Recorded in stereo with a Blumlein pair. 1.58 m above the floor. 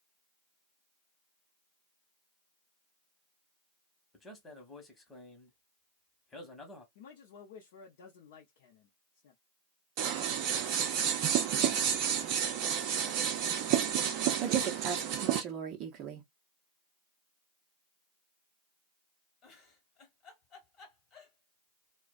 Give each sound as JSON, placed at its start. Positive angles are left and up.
{"t": 4.1, "sound": "a man speaking", "azimuth_deg": 15, "distance_m": 1.1}
{"t": 7.0, "sound": "a man speaking", "azimuth_deg": 55, "distance_m": 0.6}
{"t": 10.0, "sound": "scissors", "azimuth_deg": -40, "distance_m": 0.6}
{"t": 14.4, "sound": "a woman speaking", "azimuth_deg": -35, "distance_m": 0.8}
{"t": 19.4, "sound": "a giggle", "azimuth_deg": 30, "distance_m": 1.2}